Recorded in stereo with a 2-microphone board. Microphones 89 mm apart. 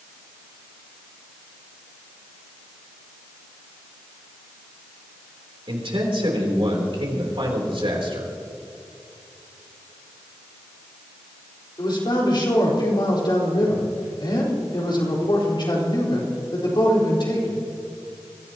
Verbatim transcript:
In ten seventy-one came the final disaster. It was found ashore a few miles down the river, and there was a report from Chattanooga that the boat had been taken.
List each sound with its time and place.
5.7 s a man speaking: 90° right, 3.5 m
11.8 s a man speaking: 60° left (ahead or behind), 4 m